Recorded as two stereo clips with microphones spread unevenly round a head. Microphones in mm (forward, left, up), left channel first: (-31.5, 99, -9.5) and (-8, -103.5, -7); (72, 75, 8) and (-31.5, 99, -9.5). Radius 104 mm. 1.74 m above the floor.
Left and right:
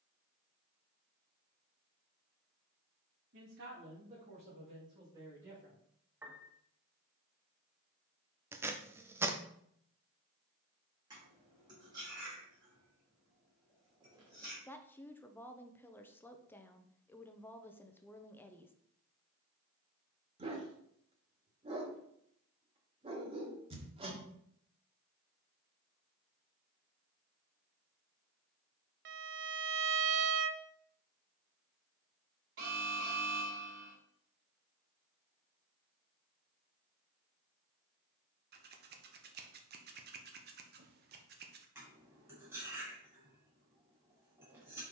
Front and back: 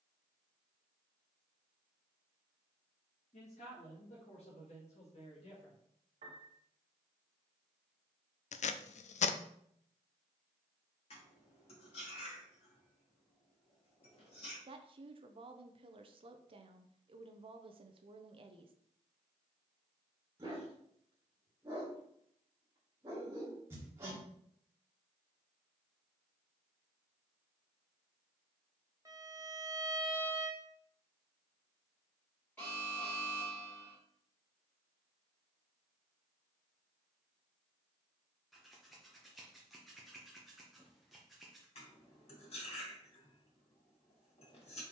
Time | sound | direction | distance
3.3 | a man speaking | 45° right | 2 m
6.2 | a piano | 160° right | 1.2 m
8.5 | tape being pulled | 5° right | 0.5 m
11.1 | cutlery clinking | 15° right | 3 m
14.7 | a woman speaking | 175° left | 0.7 m
20.4 | a dog barking | 130° right | 1.7 m
23.7 | hammering | 120° right | 1.4 m
29.1 | a violin | 115° right | 0.6 m
32.6 | an alarm | 90° right | 2.5 m
38.5 | scissors | 95° right | 0.9 m
41.8 | cutlery clinking | 5° right | 3 m